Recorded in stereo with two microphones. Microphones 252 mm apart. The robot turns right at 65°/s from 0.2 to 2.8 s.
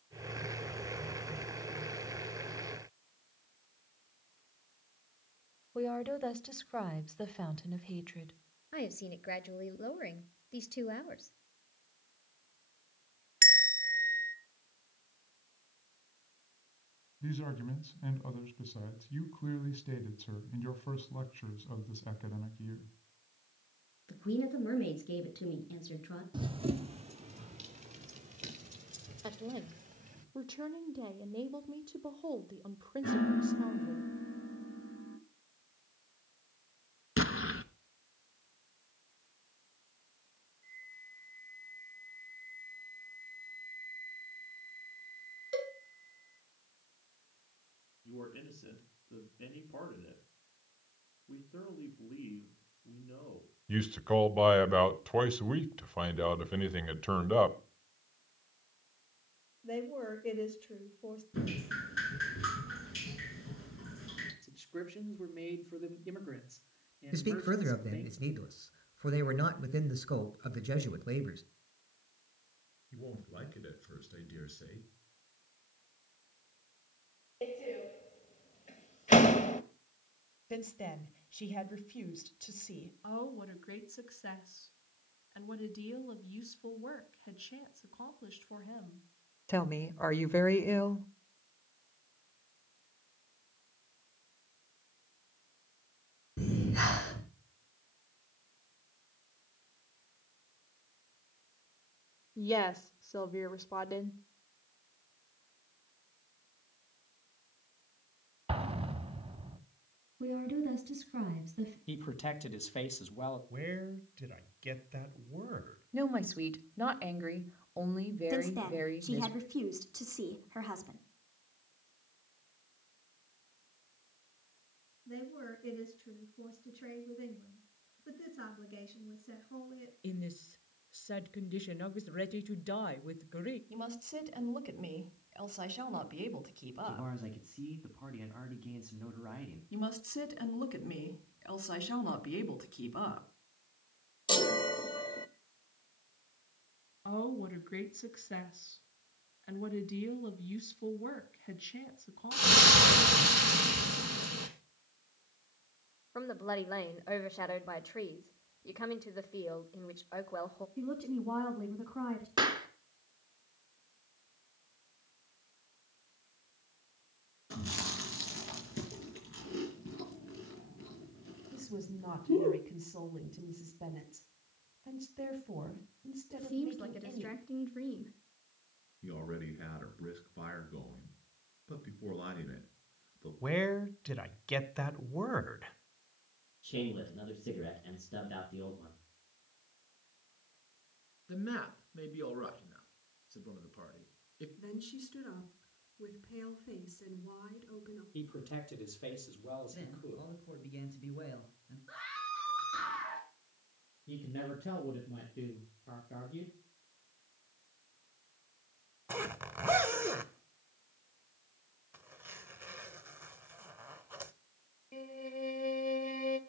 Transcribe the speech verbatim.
Boiardo thus describes the fountain of hatred. I have seen it gradually lowering these two hours. These arguments, and others besides, you clearly stated, sir, in your first lectures of this academic year. The Queen of the Mermaids gave it to me, answered Trot. At length, returning day enabled me to behold the unprincipled scoundrel. You are innocent of any part in it. We thoroughly believe we know. Used to call by about twice a week to find out if anything had turned up. They were, it is true, forced. Subscriptions were made for the immigrants. To speak further of them is needless, for they were not within the scope of the Jesuit labors. You won't like it at first, I dare say. Since then, she had refused to see. Oh, what a great success, and what a deal of useful work had chance accomplished for him. Tell me, are you very ill? Yes, Sylvia responded. Boiardo thus describes the... He protected his face as well. Where did I get that word? No, my sweet, not angry, only very, Since then, very... she had refused to see her husband. They were, it is true, forced to trade with England, but this obligation was set wholly at... In this sad condition, I was ready to die with grief. You must sit and look at me, else I shall not be able to keep up. As far as I could see, the party had already gained some notoriety. You must sit and look at me, else I shall not be able to keep up. Oh, what a great success, and what a deal of useful work had chance accomplished. From the bloody lane, overshadowed by trees, you come into the field in which Oakwell Hall... He looked at me wildly with a cry of... This was not very consoling to Missus Bennet, and therefore, instead of Seems like a distracting any... dream. He already had a brisk fire going, but before lighting it... The... Where did I get that word? Shane lit another cigarette and stubbed out the old one. The map may be all right now, said one of the party. If... Then she stood up, with pale face and wide open eyes. He protected his face as well as then, he could. All the court began to bewail. And... You can never tell what it might do, Park argued.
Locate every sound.
5.8 s a woman speaking: 5° left (ahead or behind), 1.1 m
8.7 s a woman speaking: 40° left (ahead or behind), 1.1 m
13.4 s a bell: 35° right (ahead or behind), 0.8 m
17.2 s a man speaking: 25° left (ahead or behind), 2.5 m
24.1 s a woman speaking: 70° left (ahead or behind), 5.5 m
26.3 s running footsteps: 20° right (ahead or behind), 0.9 m; by 30.2 s 30° right (ahead or behind), 4.5 m
29.2 s a woman speaking: 20° right (ahead or behind), 1.0 m
33.0 s a piano: 60° left (ahead or behind), 1.4 m
37.2 s an explosion: 55° left (ahead or behind), 0.9 m
40.6 s a flute: 5° left (ahead or behind), 4.5 m
45.5 s a cowbell: 45° right (ahead or behind), 3 m
48.0 s a man speaking: 80° left, 6 m
53.7 s a man speaking: 5° right (ahead or behind), 1.1 m
59.6 s a woman speaking: 5° left (ahead or behind), 6.5 m
61.3 s dripping: 60° left (ahead or behind), 4 m
64.4 s a man speaking: centre (ahead or behind), 6 m
67.1 s a man speaking: 40° right (ahead or behind), 1.9 m
72.9 s a man speaking: 55° left (ahead or behind), 5.5 m
77.4 s a door slam: 30° left (ahead or behind), 1.1 m
80.5 s a woman speaking: 30° left (ahead or behind), 1.9 m
83.0 s a woman speaking: 60° left (ahead or behind), 2 m
89.5 s a woman speaking: 10° left (ahead or behind), 0.9 m
96.4 s breathing: 60° left (ahead or behind), 6 m
102.4 s a woman speaking: 15° left (ahead or behind), 0.8 m
108.5 s an explosion: 25° right (ahead or behind), 1.4 m
110.2 s a woman speaking: 45° right (ahead or behind), 3 m
111.9 s a man speaking: 25° left (ahead or behind), 2 m
113.5 s a man speaking: 35° right (ahead or behind), 1.7 m
115.9 s a woman speaking: 10° right (ahead or behind), 2 m
118.3 s a woman speaking: 15° right (ahead or behind), 3.5 m
125.1 s a woman speaking: 55° left (ahead or behind), 3.5 m
130.0 s a woman speaking: 50° left (ahead or behind), 1.2 m
133.7 s a woman speaking: 30° right (ahead or behind), 2.5 m
136.8 s a man speaking: 5° right (ahead or behind), 2.5 m
139.7 s a woman speaking: 60° left (ahead or behind), 3 m
144.3 s a chime: 20° left (ahead or behind), 0.9 m
147.1 s a woman speaking: 50° left (ahead or behind), 2.5 m
152.3 s a splash: 80° left, 2.5 m
156.2 s a woman speaking: 15° left (ahead or behind), 1.3 m
160.8 s a woman speaking: 5° left (ahead or behind), 4 m
162.4 s a clap: 15° right (ahead or behind), 3 m
167.5 s chewing: 55° left (ahead or behind), 7 m
171.5 s a woman speaking: 30° right (ahead or behind), 3 m
176.3 s a woman speaking: 5° left (ahead or behind), 4 m
179.0 s a man speaking: 50° left (ahead or behind), 5.5 m
183.4 s a man speaking: 5° left (ahead or behind), 1.4 m
186.6 s a man speaking: 60° left (ahead or behind), 8 m
191.3 s a man speaking: 65° left (ahead or behind), 3.5 m
194.6 s a woman speaking: 60° left (ahead or behind), 4.5 m
198.1 s a man speaking: 75° left (ahead or behind), 9 m
199.7 s a man speaking: 45° left (ahead or behind), 2.5 m
201.9 s a scream: 5° left (ahead or behind), 6.5 m
204.1 s a man speaking: 45° left (ahead or behind), 6.5 m
209.1 s a zipper: 10° right (ahead or behind), 1.0 m
214.9 s a violin: 30° left (ahead or behind), 1.5 m